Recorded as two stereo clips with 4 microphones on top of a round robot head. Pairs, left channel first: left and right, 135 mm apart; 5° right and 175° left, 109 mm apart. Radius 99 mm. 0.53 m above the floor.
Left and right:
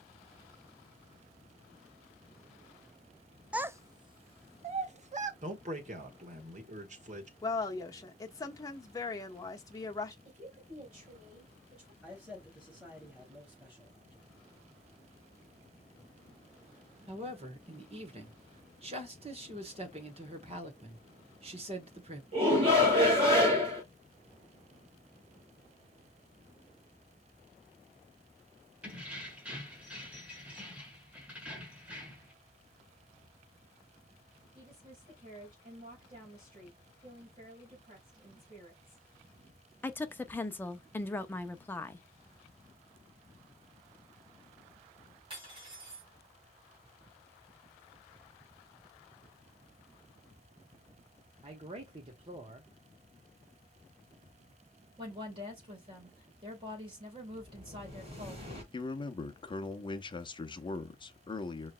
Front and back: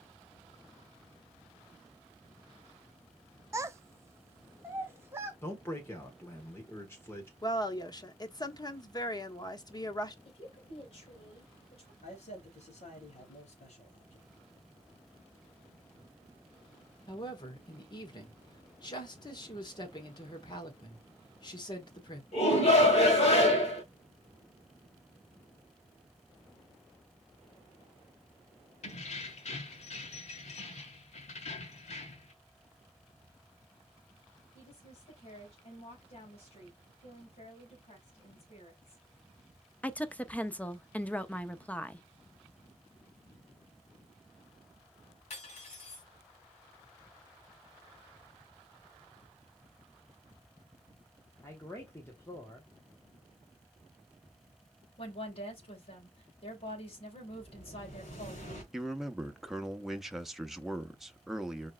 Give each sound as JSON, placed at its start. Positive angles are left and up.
{"t": 3.5, "sound": "a child speaking", "azimuth_deg": -160, "distance_m": 0.6}
{"t": 5.4, "sound": "a man speaking", "azimuth_deg": -70, "distance_m": 1.5}
{"t": 7.4, "sound": "a woman speaking", "azimuth_deg": 35, "distance_m": 1.0}
{"t": 10.2, "sound": "a woman speaking", "azimuth_deg": -45, "distance_m": 4.0}
{"t": 12.0, "sound": "a man speaking", "azimuth_deg": -10, "distance_m": 3.5}
{"t": 17.1, "sound": "a woman speaking", "azimuth_deg": -50, "distance_m": 1.6}
{"t": 22.3, "sound": "a shout", "azimuth_deg": -35, "distance_m": 3.0}
{"t": 28.8, "sound": "keys jangling", "azimuth_deg": -10, "distance_m": 1.3}
{"t": 34.5, "sound": "a woman speaking", "azimuth_deg": -40, "distance_m": 3.0}
{"t": 39.8, "sound": "a woman speaking", "azimuth_deg": 45, "distance_m": 0.7}
{"t": 45.3, "sound": "cutlery clinking", "azimuth_deg": -30, "distance_m": 2.0}
{"t": 51.4, "sound": "a man speaking", "azimuth_deg": -65, "distance_m": 1.0}
{"t": 55.0, "sound": "a woman speaking", "azimuth_deg": -35, "distance_m": 3.0}
{"t": 57.3, "sound": "an explosion", "azimuth_deg": -30, "distance_m": 3.0}
{"t": 58.7, "sound": "a man speaking", "azimuth_deg": 90, "distance_m": 0.8}